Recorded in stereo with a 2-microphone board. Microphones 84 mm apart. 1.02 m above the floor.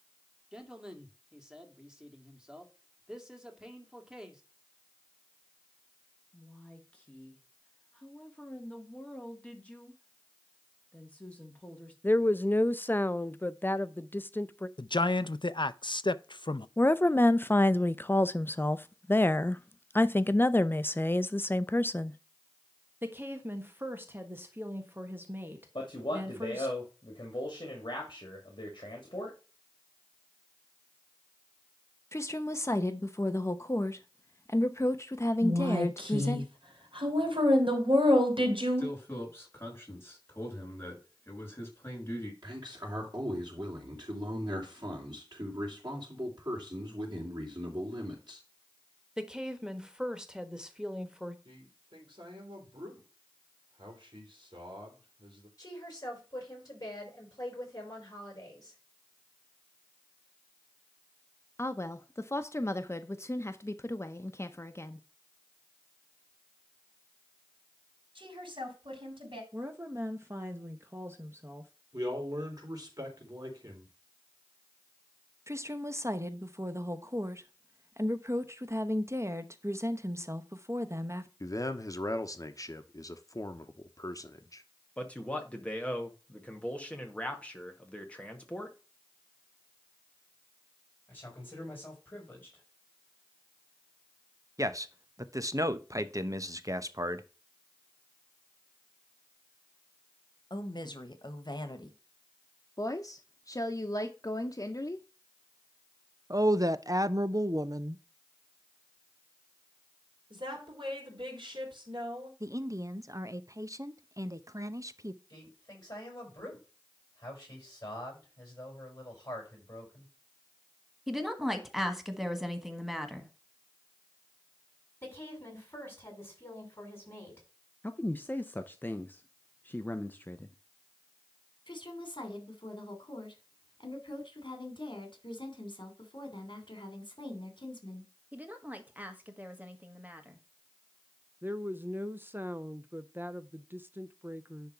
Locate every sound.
0.5 s a man speaking: 10° right (ahead or behind), 2 m
6.3 s a woman speaking: 15° left (ahead or behind), 2.5 m
12.0 s a woman speaking: 25° left (ahead or behind), 0.6 m
14.8 s a man speaking: 65° left (ahead or behind), 0.6 m
16.8 s a woman speaking: 25° left (ahead or behind), 0.5 m
23.0 s a woman speaking: 25° right (ahead or behind), 1.4 m
25.8 s a man speaking: 65° left (ahead or behind), 2.5 m
32.1 s a woman speaking: 35° left (ahead or behind), 0.9 m
35.4 s a woman speaking: 85° right, 3 m
38.8 s a man speaking: 30° left (ahead or behind), 6.5 m
42.4 s a man speaking: 55° right (ahead or behind), 3.5 m
49.2 s a woman speaking: 10° right (ahead or behind), 1.3 m
51.5 s a man speaking: 80° right, 3 m
55.6 s a woman speaking: 45° left (ahead or behind), 5.5 m
61.6 s a woman speaking: 30° left (ahead or behind), 0.6 m
68.2 s a woman speaking: 80° right, 3.5 m
69.5 s a woman speaking: 30° right (ahead or behind), 1.0 m
71.9 s a man speaking: 45° right (ahead or behind), 3.5 m
75.5 s a woman speaking: 35° right (ahead or behind), 0.9 m
81.4 s a man speaking: 45° left (ahead or behind), 1.0 m
85.0 s a man speaking: 15° left (ahead or behind), 1.8 m
91.1 s a man speaking: 25° left (ahead or behind), 4.5 m
94.6 s a man speaking: 40° right (ahead or behind), 0.9 m
100.5 s a woman speaking: 60° left (ahead or behind), 1.4 m
102.8 s a woman speaking: 45° left (ahead or behind), 0.8 m
106.3 s a woman speaking: 45° right (ahead or behind), 0.6 m
110.3 s a woman speaking: 70° right (ahead or behind), 4 m
112.4 s a woman speaking: 40° right (ahead or behind), 0.7 m
115.3 s a man speaking: 45° left (ahead or behind), 6.5 m
121.1 s a woman speaking: 5° right (ahead or behind), 1.5 m
125.0 s a woman speaking: 35° left (ahead or behind), 6.5 m
127.8 s a man speaking: 25° left (ahead or behind), 0.7 m
131.7 s a woman speaking: 65° left (ahead or behind), 3 m
138.3 s a woman speaking: 20° right (ahead or behind), 1.7 m
141.4 s a woman speaking: 25° right (ahead or behind), 0.6 m